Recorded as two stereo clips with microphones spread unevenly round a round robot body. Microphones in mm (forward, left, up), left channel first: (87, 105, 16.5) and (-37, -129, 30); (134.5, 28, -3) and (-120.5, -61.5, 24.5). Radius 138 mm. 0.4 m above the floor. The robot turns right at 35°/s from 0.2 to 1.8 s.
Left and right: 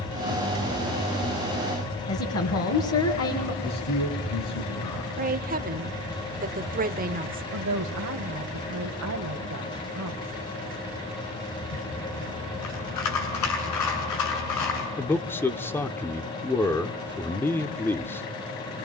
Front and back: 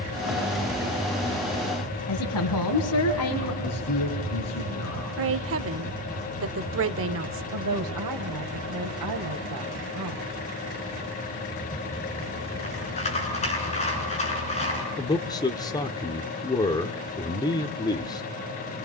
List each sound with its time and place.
2.1 s a woman speaking: 25° left, 3.5 m
3.6 s a man speaking: 55° left, 6.5 m
5.2 s a woman speaking: 160° right, 1.0 m
7.5 s a woman speaking: 155° right, 1.8 m
11.6 s a rattle: 85° left, 6.5 m
15.0 s a man speaking: 5° left, 0.8 m